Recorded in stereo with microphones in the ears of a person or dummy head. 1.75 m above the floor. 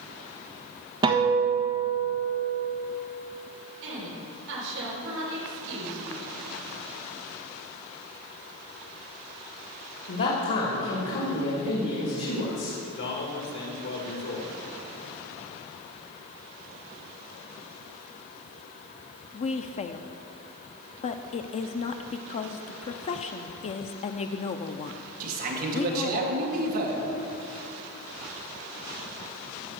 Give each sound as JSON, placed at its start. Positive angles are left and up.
{"t": 1.0, "sound": "a guitar", "side_deg": -25, "distance_m": 1.2}
{"t": 3.8, "sound": "a woman speaking", "side_deg": -70, "distance_m": 3.5}
{"t": 10.1, "sound": "a man speaking", "side_deg": 65, "distance_m": 2.0}
{"t": 13.0, "sound": "a man speaking", "side_deg": 65, "distance_m": 2.0}
{"t": 19.3, "sound": "a woman speaking", "side_deg": 35, "distance_m": 0.6}
{"t": 25.2, "sound": "a man speaking", "side_deg": -50, "distance_m": 2.0}